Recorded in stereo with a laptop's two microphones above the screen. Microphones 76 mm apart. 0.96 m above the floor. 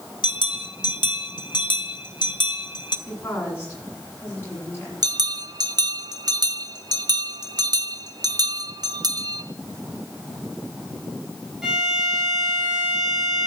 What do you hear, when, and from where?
0.2 s a bell: 75° left (ahead or behind), 1.5 m
3.1 s a woman speaking: 30° left (ahead or behind), 8 m
5.0 s a bell: 55° right (ahead or behind), 0.9 m
11.6 s a violin: 5° right (ahead or behind), 7 m